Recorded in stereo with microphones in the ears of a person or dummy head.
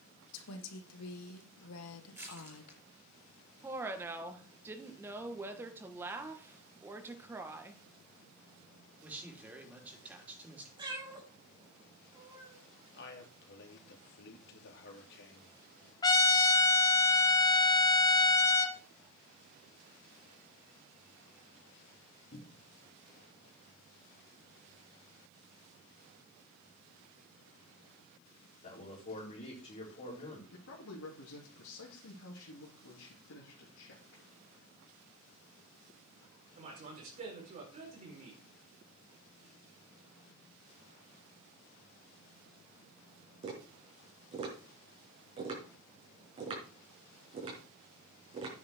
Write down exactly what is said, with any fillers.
Twenty-three read odd. Poronel didn't know whether to laugh or to cry. Was she very much attached to Miss Lara? I have played the flute to the hurricane. That will afford relief to your poor villain. It probably represents precisely how she looked when she finished a check. Ma ti understand that you are threatening me.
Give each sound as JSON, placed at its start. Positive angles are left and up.
{"t": 0.3, "sound": "a woman speaking", "side_deg": 85, "distance_m": 2.5}
{"t": 2.1, "sound": "crushing", "side_deg": -10, "distance_m": 6.0}
{"t": 3.6, "sound": "a woman speaking", "side_deg": -15, "distance_m": 2.0}
{"t": 9.0, "sound": "a man speaking", "side_deg": -10, "distance_m": 3.0}
{"t": 10.8, "sound": "a cat meowing", "side_deg": -25, "distance_m": 5.5}
{"t": 12.9, "sound": "a man speaking", "side_deg": 55, "distance_m": 3.0}
{"t": 16.0, "sound": "a trumpet", "side_deg": 20, "distance_m": 0.9}
{"t": 22.3, "sound": "a cupboard door", "side_deg": 35, "distance_m": 2.5}
{"t": 28.6, "sound": "a man speaking", "side_deg": 40, "distance_m": 5.0}
{"t": 30.5, "sound": "a man speaking", "side_deg": 70, "distance_m": 3.0}
{"t": 36.6, "sound": "a man speaking", "side_deg": -40, "distance_m": 4.5}
{"t": 43.4, "sound": "tapping", "side_deg": -35, "distance_m": 5.5}